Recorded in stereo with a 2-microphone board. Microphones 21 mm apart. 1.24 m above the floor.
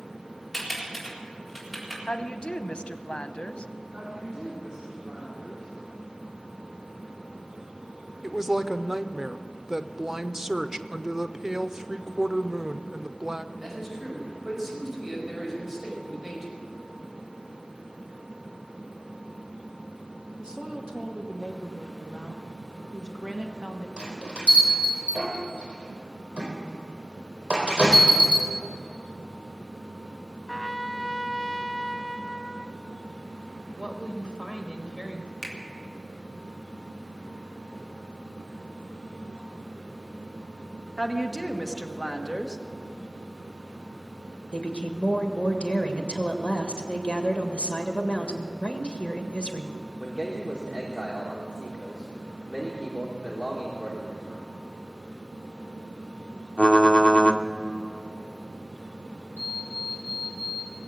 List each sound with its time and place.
0.5 s typing on a keyboard: centre (ahead or behind), 4 m
2.1 s a woman speaking: 55° left (ahead or behind), 0.8 m
3.9 s a woman speaking: 60° right (ahead or behind), 4 m
8.2 s a woman speaking: 30° right (ahead or behind), 0.6 m
13.6 s a man speaking: 10° right (ahead or behind), 5.5 m
20.4 s a woman speaking: 40° right (ahead or behind), 1.1 m
24.0 s a bell: 70° right (ahead or behind), 4 m
30.5 s a trumpet: 5° right (ahead or behind), 0.6 m
33.7 s a woman speaking: 75° right (ahead or behind), 1.6 m
35.4 s a finger snap: 10° left (ahead or behind), 2 m
41.0 s a woman speaking: 20° left (ahead or behind), 1.2 m
44.5 s a woman speaking: 70° left (ahead or behind), 1.6 m
50.0 s a man speaking: 75° right (ahead or behind), 1.7 m
56.6 s typing on a keyboard: 65° left (ahead or behind), 0.7 m
59.4 s an alarm clock: 65° right (ahead or behind), 5.5 m